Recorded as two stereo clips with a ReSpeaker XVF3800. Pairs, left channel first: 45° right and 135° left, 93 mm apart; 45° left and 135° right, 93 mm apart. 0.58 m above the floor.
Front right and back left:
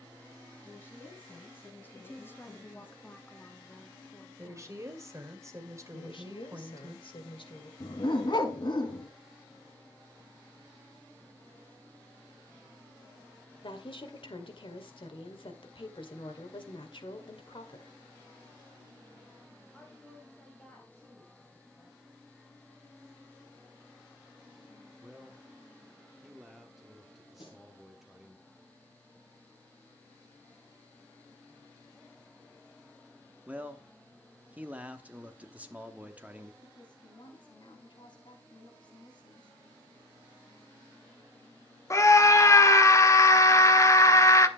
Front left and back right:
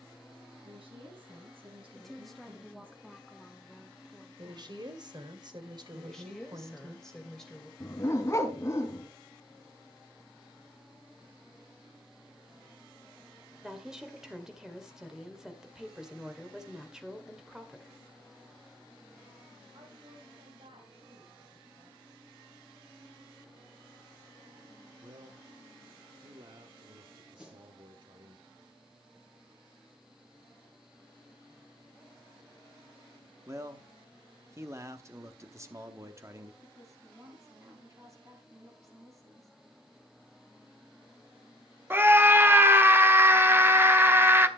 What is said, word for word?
The two started to walk back along the road towards them. There she is, sir, said Mister Whitney, pointing. said Mister Whitney. Daphne should return to Kara's study and set the papers in order was natural and proper. Well, he laughed and looked at the small boy trying. Well, he laughed and looked at the small boy trotting. Because he wants it now, he draws back and looks and listens.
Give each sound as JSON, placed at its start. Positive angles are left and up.
{"t": 0.6, "sound": "a woman speaking", "azimuth_deg": -115, "distance_m": 5.5}
{"t": 1.9, "sound": "a woman speaking", "azimuth_deg": -40, "distance_m": 0.8}
{"t": 4.4, "sound": "a woman speaking", "azimuth_deg": -170, "distance_m": 1.9}
{"t": 5.9, "sound": "a woman speaking", "azimuth_deg": -40, "distance_m": 2.5}
{"t": 7.8, "sound": "a dog barking", "azimuth_deg": -15, "distance_m": 1.7}
{"t": 13.6, "sound": "a woman speaking", "azimuth_deg": -50, "distance_m": 2.0}
{"t": 19.7, "sound": "a woman speaking", "azimuth_deg": -120, "distance_m": 3.5}
{"t": 25.0, "sound": "a man speaking", "azimuth_deg": -140, "distance_m": 1.1}
{"t": 27.4, "sound": "a snare drum", "azimuth_deg": -60, "distance_m": 3.5}
{"t": 33.5, "sound": "a man speaking", "azimuth_deg": -160, "distance_m": 0.9}
{"t": 36.6, "sound": "a woman speaking", "azimuth_deg": -80, "distance_m": 5.0}
{"t": 41.9, "sound": "a scream", "azimuth_deg": -80, "distance_m": 1.2}